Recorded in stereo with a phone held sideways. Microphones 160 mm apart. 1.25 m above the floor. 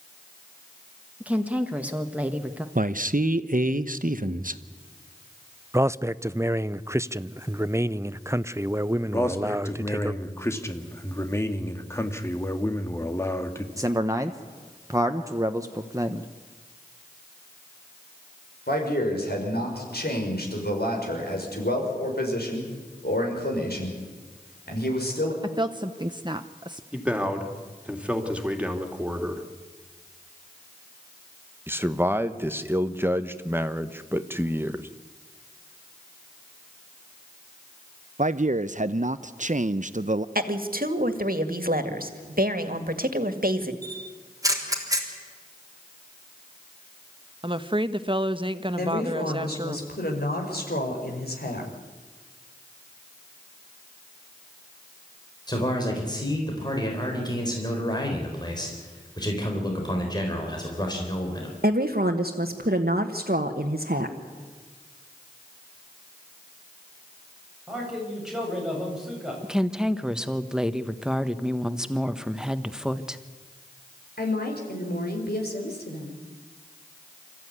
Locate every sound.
1.2 s a woman speaking: 10° right (ahead or behind), 1.2 m
2.8 s a man speaking: 60° right (ahead or behind), 0.9 m
5.7 s a man speaking: 20° right (ahead or behind), 0.5 m
9.1 s a man speaking: 15° left (ahead or behind), 1.9 m
13.8 s a man speaking: 20° right (ahead or behind), 0.9 m
18.7 s a man speaking: 85° left, 6 m
25.4 s a woman speaking: 30° right (ahead or behind), 0.8 m
26.9 s a man speaking: 5° right (ahead or behind), 3 m
31.7 s a man speaking: 15° right (ahead or behind), 1.1 m
38.2 s a man speaking: 50° right (ahead or behind), 0.5 m
40.4 s a woman speaking: 65° right (ahead or behind), 2.0 m
43.8 s a camera shutter: 20° right (ahead or behind), 3.5 m
47.4 s a woman speaking: 30° right (ahead or behind), 1.0 m
48.8 s a woman speaking: 85° left, 5 m
55.5 s a man speaking: 25° left (ahead or behind), 4 m
61.6 s a woman speaking: 80° right, 1.3 m
67.7 s a man speaking: 5° right (ahead or behind), 8 m
69.4 s a woman speaking: 5° right (ahead or behind), 1.2 m
74.2 s a woman speaking: 85° left, 4.5 m